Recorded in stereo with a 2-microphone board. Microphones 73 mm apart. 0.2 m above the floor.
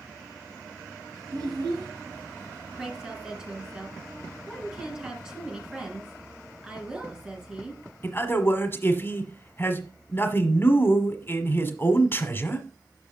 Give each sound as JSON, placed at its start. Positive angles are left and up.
{"t": 1.3, "sound": "a child speaking", "side_deg": -70, "distance_m": 3.0}
{"t": 2.8, "sound": "a woman speaking", "side_deg": -10, "distance_m": 2.5}
{"t": 8.0, "sound": "a man speaking", "side_deg": 30, "distance_m": 1.1}